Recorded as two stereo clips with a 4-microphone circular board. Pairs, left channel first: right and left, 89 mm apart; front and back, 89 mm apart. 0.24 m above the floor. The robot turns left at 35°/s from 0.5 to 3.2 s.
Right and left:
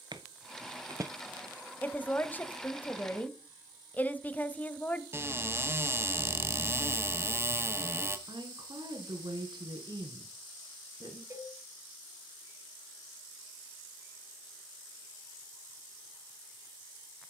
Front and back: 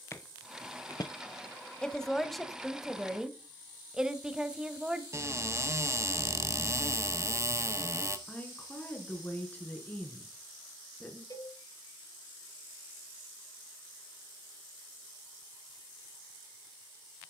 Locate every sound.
0.1 s footsteps: 60° left, 0.8 m; by 1.1 s 35° left, 0.8 m
1.8 s a woman speaking: 65° right, 0.9 m; by 5.0 s 115° right, 0.9 m
5.1 s a cupboard door: 140° left, 1.0 m
8.3 s a woman speaking: 70° left, 3 m
11.3 s a cowbell: 40° left, 1.5 m